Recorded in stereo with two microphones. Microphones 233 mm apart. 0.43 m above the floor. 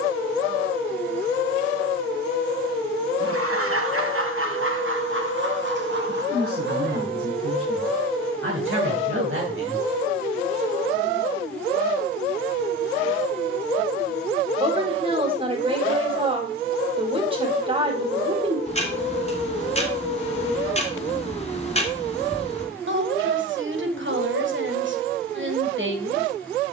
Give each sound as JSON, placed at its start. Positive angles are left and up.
{"t": 3.2, "sound": "laughter", "side_deg": -70, "distance_m": 2.5}
{"t": 6.1, "sound": "a man speaking", "side_deg": -70, "distance_m": 5.0}
{"t": 8.4, "sound": "a man speaking", "side_deg": -55, "distance_m": 2.5}
{"t": 14.6, "sound": "a woman speaking", "side_deg": -30, "distance_m": 2.0}
{"t": 18.7, "sound": "ticking", "side_deg": 25, "distance_m": 2.5}
{"t": 22.9, "sound": "a woman speaking", "side_deg": -55, "distance_m": 2.5}